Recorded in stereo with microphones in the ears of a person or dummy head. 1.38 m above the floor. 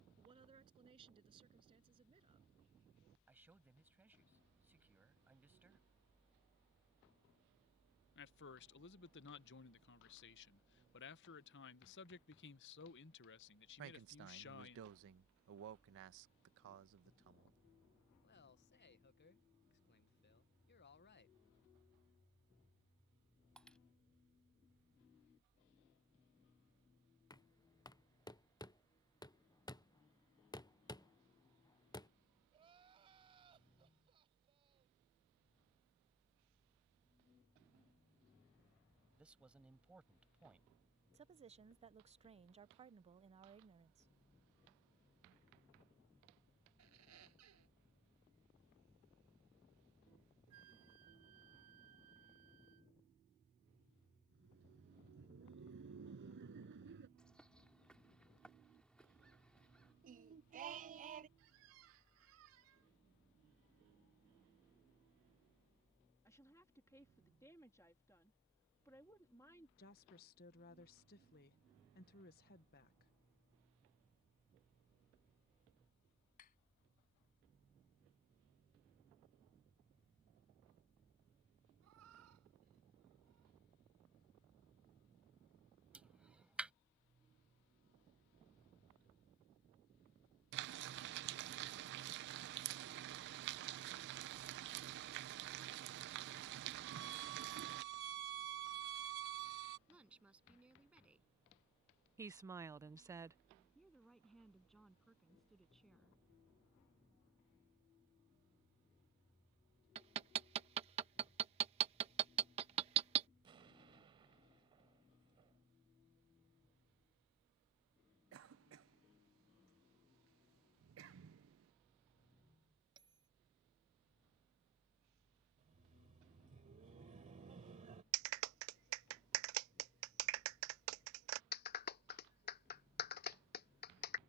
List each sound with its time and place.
0.2 s a woman speaking: 30° right (ahead or behind)
3.3 s a man speaking: 10° right (ahead or behind)
8.2 s a man speaking: 55° left (ahead or behind)
13.8 s a man speaking: 60° right (ahead or behind)
18.2 s a man speaking: 50° left (ahead or behind)
23.6 s breaking glass: centre (ahead or behind)
27.3 s knocking: 20° left (ahead or behind)
32.5 s crying: 30° right (ahead or behind)
39.2 s a man speaking: 10° right (ahead or behind)
41.1 s a woman speaking: 25° right (ahead or behind)
46.8 s a squeak: 80° right
50.5 s a flute: 85° right
54.3 s laughter: 55° right (ahead or behind)
57.2 s a bird: 5° left (ahead or behind)
60.0 s singing: 35° right (ahead or behind)
61.4 s a squeak: 75° right (ahead or behind)
66.2 s a woman speaking: 10° left (ahead or behind)
69.8 s a woman speaking: 45° left (ahead or behind)
76.4 s tapping: 45° left (ahead or behind)
81.8 s a cat meowing: 80° right
85.9 s a pop: 5° right (ahead or behind)
90.5 s frying: 60° right (ahead or behind)
96.8 s a violin: 70° right (ahead or behind)
99.9 s a woman speaking: 10° right (ahead or behind)
102.2 s a woman speaking: 15° right (ahead or behind)
103.8 s a woman speaking: centre (ahead or behind)
110.0 s hammering: 35° right (ahead or behind)
113.4 s an explosion: 25° right (ahead or behind)
118.3 s a cough: 65° right (ahead or behind)
123.0 s a bell: 25° right (ahead or behind)
125.6 s laughter: 35° right (ahead or behind)
128.1 s a clap: 75° right (ahead or behind)
131.5 s a clap: 45° left (ahead or behind)